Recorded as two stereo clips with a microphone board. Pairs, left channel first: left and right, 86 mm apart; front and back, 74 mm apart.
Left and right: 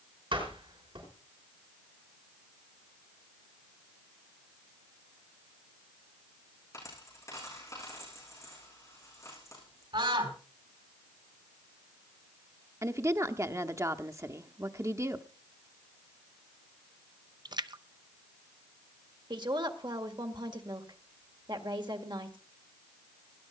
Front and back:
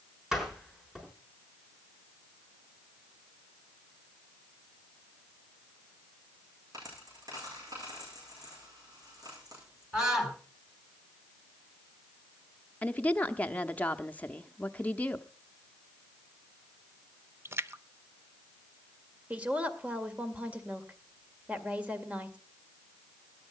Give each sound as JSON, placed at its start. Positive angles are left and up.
{"t": 0.3, "sound": "a door slam", "azimuth_deg": -95, "distance_m": 6.0}
{"t": 6.7, "sound": "a dropped coin", "azimuth_deg": 145, "distance_m": 10.0}
{"t": 9.9, "sound": "a scream", "azimuth_deg": -100, "distance_m": 4.5}
{"t": 12.8, "sound": "a woman speaking", "azimuth_deg": -60, "distance_m": 0.8}
{"t": 17.4, "sound": "a splash", "azimuth_deg": -125, "distance_m": 0.5}
{"t": 19.3, "sound": "a woman speaking", "azimuth_deg": -110, "distance_m": 1.8}